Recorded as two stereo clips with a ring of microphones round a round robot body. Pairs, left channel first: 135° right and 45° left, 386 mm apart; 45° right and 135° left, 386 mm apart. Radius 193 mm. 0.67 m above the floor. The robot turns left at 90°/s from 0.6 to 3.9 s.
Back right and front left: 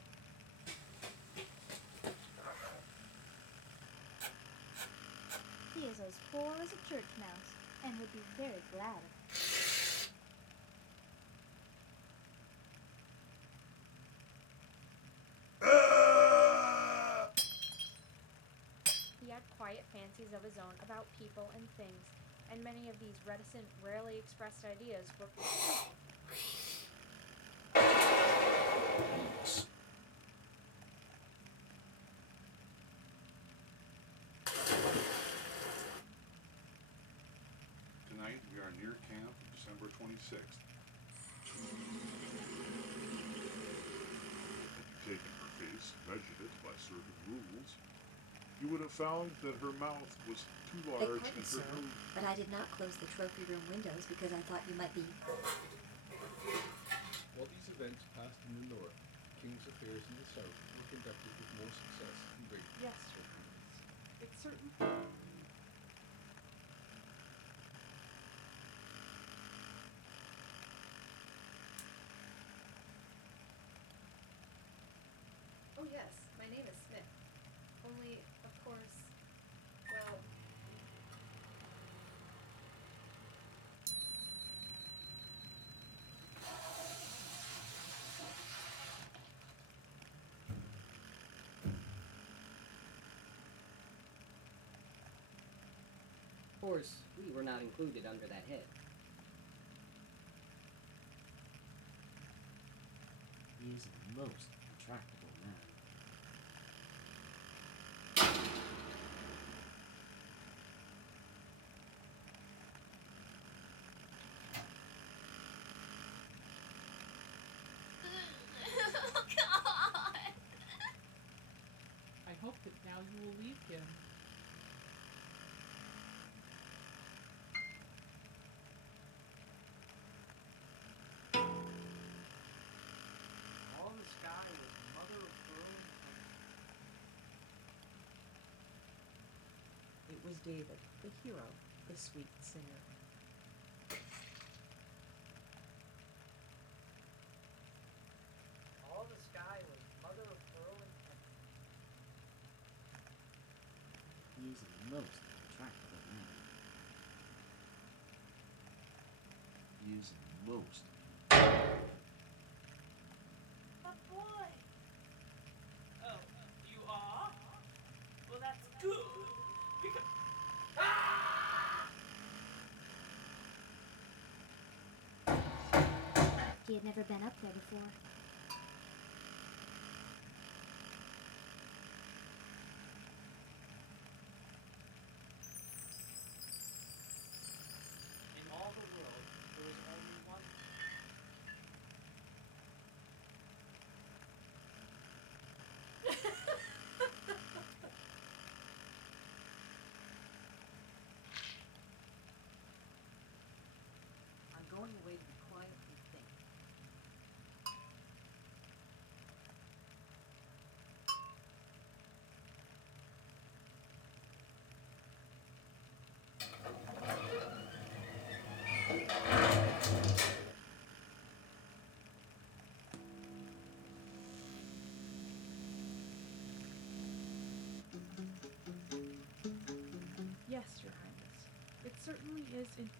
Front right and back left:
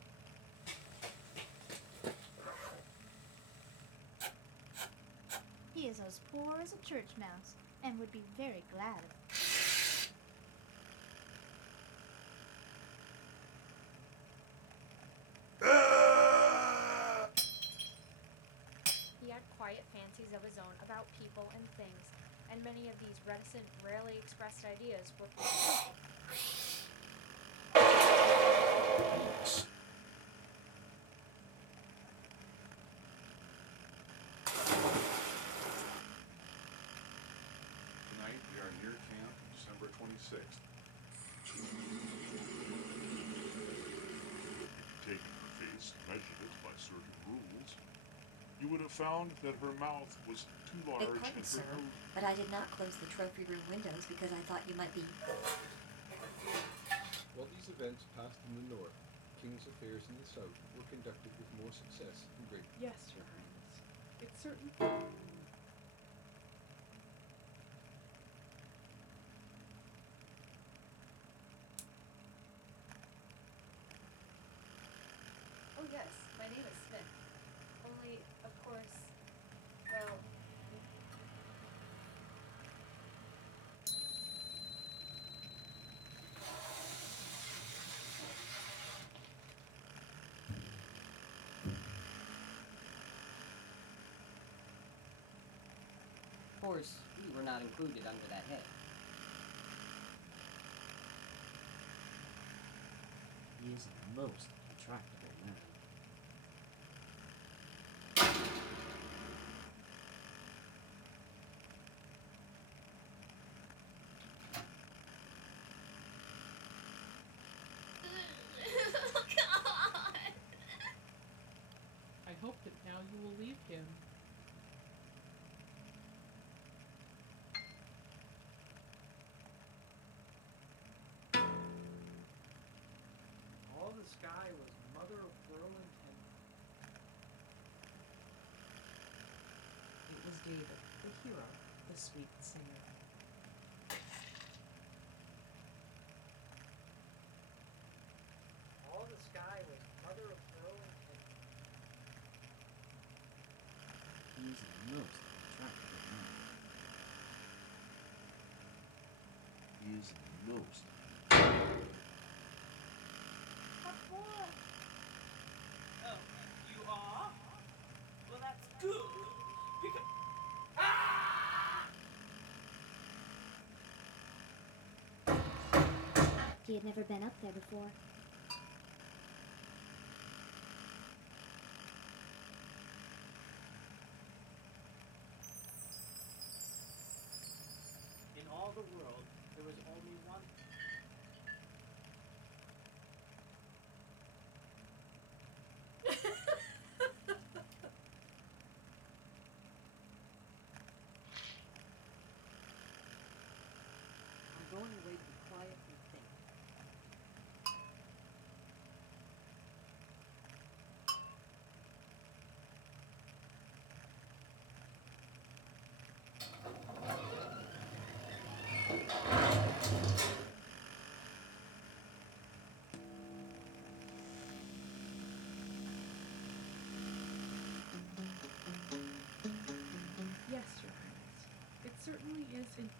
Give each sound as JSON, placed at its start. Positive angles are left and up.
{"t": 0.7, "sound": "running footsteps", "azimuth_deg": -15, "distance_m": 3.0}
{"t": 2.4, "sound": "a zipper", "azimuth_deg": -110, "distance_m": 1.9}
{"t": 4.2, "sound": "writing", "azimuth_deg": 95, "distance_m": 1.0}
{"t": 5.8, "sound": "a woman speaking", "azimuth_deg": 145, "distance_m": 0.7}
{"t": 9.3, "sound": "tearing paper", "azimuth_deg": 160, "distance_m": 1.6}
{"t": 15.6, "sound": "a shout", "azimuth_deg": -175, "distance_m": 1.2}
{"t": 17.4, "sound": "breaking glass", "azimuth_deg": 100, "distance_m": 4.0}
{"t": 19.2, "sound": "a woman speaking", "azimuth_deg": -50, "distance_m": 0.8}
{"t": 25.4, "sound": "breathing", "azimuth_deg": 155, "distance_m": 1.0}
{"t": 27.8, "sound": "a drill", "azimuth_deg": 155, "distance_m": 1.4}
{"t": 34.5, "sound": "a splash", "azimuth_deg": -170, "distance_m": 1.6}
{"t": 38.1, "sound": "a man speaking", "azimuth_deg": 115, "distance_m": 2.0}
{"t": 41.1, "sound": "a running tap", "azimuth_deg": 120, "distance_m": 2.5}
{"t": 44.8, "sound": "a man speaking", "azimuth_deg": -55, "distance_m": 1.0}
{"t": 51.0, "sound": "a woman speaking", "azimuth_deg": 105, "distance_m": 1.8}
{"t": 55.2, "sound": "dishes clattering", "azimuth_deg": 110, "distance_m": 1.8}
{"t": 57.3, "sound": "a man speaking", "azimuth_deg": -165, "distance_m": 1.1}
{"t": 62.8, "sound": "a woman speaking", "azimuth_deg": 45, "distance_m": 1.5}
{"t": 64.8, "sound": "a piano", "azimuth_deg": 105, "distance_m": 3.5}
{"t": 71.8, "sound": "a pop", "azimuth_deg": 165, "distance_m": 1.1}
{"t": 75.8, "sound": "a woman speaking", "azimuth_deg": 110, "distance_m": 3.0}
{"t": 79.8, "sound": "a microwave", "azimuth_deg": 80, "distance_m": 3.0}
{"t": 83.9, "sound": "a chime", "azimuth_deg": 45, "distance_m": 0.8}
{"t": 86.1, "sound": "tape being pulled", "azimuth_deg": 95, "distance_m": 1.3}
{"t": 90.5, "sound": "a thud", "azimuth_deg": 30, "distance_m": 1.6}
{"t": 96.6, "sound": "a man speaking", "azimuth_deg": -20, "distance_m": 0.9}
{"t": 103.6, "sound": "a man speaking", "azimuth_deg": 155, "distance_m": 1.1}
{"t": 108.2, "sound": "a door slam", "azimuth_deg": 95, "distance_m": 2.5}
{"t": 114.2, "sound": "a microwave", "azimuth_deg": 120, "distance_m": 2.5}
{"t": 118.0, "sound": "crying", "azimuth_deg": 180, "distance_m": 1.6}
{"t": 122.3, "sound": "a woman speaking", "azimuth_deg": 85, "distance_m": 1.1}
{"t": 127.5, "sound": "a piano", "azimuth_deg": -50, "distance_m": 1.0}
{"t": 131.3, "sound": "a piano", "azimuth_deg": -80, "distance_m": 0.5}
{"t": 133.7, "sound": "a man speaking", "azimuth_deg": 85, "distance_m": 1.7}
{"t": 140.1, "sound": "a woman speaking", "azimuth_deg": -45, "distance_m": 0.8}
{"t": 143.9, "sound": "a splash", "azimuth_deg": -65, "distance_m": 0.8}
{"t": 148.8, "sound": "a man speaking", "azimuth_deg": 70, "distance_m": 3.5}
{"t": 154.4, "sound": "a man speaking", "azimuth_deg": 135, "distance_m": 0.6}
{"t": 159.8, "sound": "a man speaking", "azimuth_deg": 15, "distance_m": 1.0}
{"t": 161.3, "sound": "a door slam", "azimuth_deg": 20, "distance_m": 1.4}
{"t": 163.8, "sound": "laughter", "azimuth_deg": 90, "distance_m": 2.5}
{"t": 169.0, "sound": "a flute", "azimuth_deg": 180, "distance_m": 1.7}
{"t": 170.8, "sound": "a scream", "azimuth_deg": 110, "distance_m": 3.0}
{"t": 175.3, "sound": "hammering", "azimuth_deg": -170, "distance_m": 1.2}
{"t": 176.7, "sound": "a woman speaking", "azimuth_deg": -110, "distance_m": 0.5}
{"t": 178.5, "sound": "a bell", "azimuth_deg": 60, "distance_m": 3.5}
{"t": 185.4, "sound": "a chime", "azimuth_deg": -160, "distance_m": 1.4}
{"t": 188.3, "sound": "a man speaking", "azimuth_deg": 50, "distance_m": 2.0}
{"t": 190.6, "sound": "a clink", "azimuth_deg": 95, "distance_m": 2.5}
{"t": 196.0, "sound": "a giggle", "azimuth_deg": 90, "distance_m": 1.1}
{"t": 201.2, "sound": "a rattle", "azimuth_deg": -145, "distance_m": 0.7}
{"t": 204.5, "sound": "a man speaking", "azimuth_deg": -160, "distance_m": 0.7}
{"t": 207.7, "sound": "a bell", "azimuth_deg": 105, "distance_m": 0.6}
{"t": 211.1, "sound": "a bell", "azimuth_deg": 110, "distance_m": 2.5}
{"t": 216.4, "sound": "a sliding door", "azimuth_deg": -145, "distance_m": 0.7}
{"t": 222.9, "sound": "a microwave", "azimuth_deg": -10, "distance_m": 0.6}
{"t": 227.9, "sound": "a guitar", "azimuth_deg": -150, "distance_m": 1.2}
{"t": 230.5, "sound": "a woman speaking", "azimuth_deg": 85, "distance_m": 1.2}